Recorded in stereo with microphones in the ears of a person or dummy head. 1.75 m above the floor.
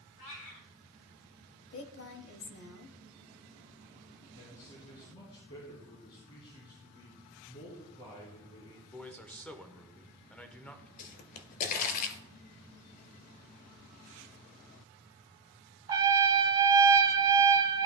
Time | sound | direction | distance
0.2 | a cat meowing | 25° left (ahead or behind) | 1.2 m
1.7 | a woman speaking | 70° left (ahead or behind) | 0.8 m
4.3 | a man speaking | 35° left (ahead or behind) | 2.5 m
8.9 | a man speaking | 5° left (ahead or behind) | 0.7 m
11.0 | a pop | 50° left (ahead or behind) | 0.6 m
15.9 | a trumpet | 25° right (ahead or behind) | 0.6 m